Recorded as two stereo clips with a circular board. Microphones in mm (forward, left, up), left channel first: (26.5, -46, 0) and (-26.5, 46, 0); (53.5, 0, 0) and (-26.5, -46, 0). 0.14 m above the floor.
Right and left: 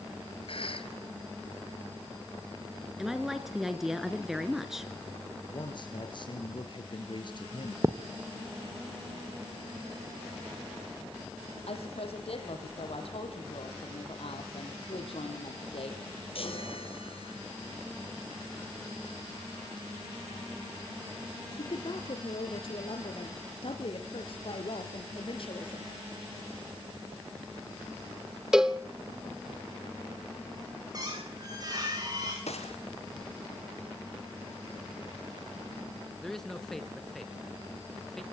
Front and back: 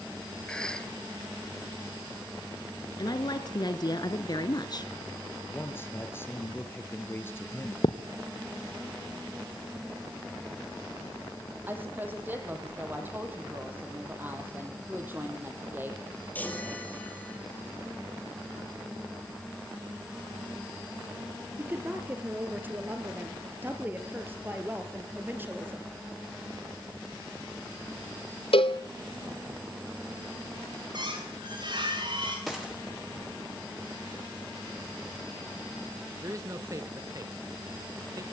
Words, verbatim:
And I liked the idea of it very much. Once that same book had been raised to him. I suppose it did look as though I told you, Will, said Mabel Allison, who had joined them at the gate. You could not give her over to a lumberman, doubly accursed by wealth and provincialism. There is no fate but fate.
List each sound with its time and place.
0.5 s a cough: 50° right, 2.5 m
3.0 s a woman speaking: 35° left, 1.9 m
5.5 s a man speaking: 30° right, 2 m
7.8 s a thud: 60° left, 1.7 m
11.7 s a woman speaking: 80° right, 5.5 m
16.4 s a chime: 40° right, 3.5 m
21.6 s a woman speaking: 80° right, 3 m
28.5 s a cowbell: 35° left, 1.2 m
30.9 s a squeak: 175° left, 7.5 m
32.5 s a gunshot: 60° right, 7.5 m
36.2 s a man speaking: 145° right, 1.2 m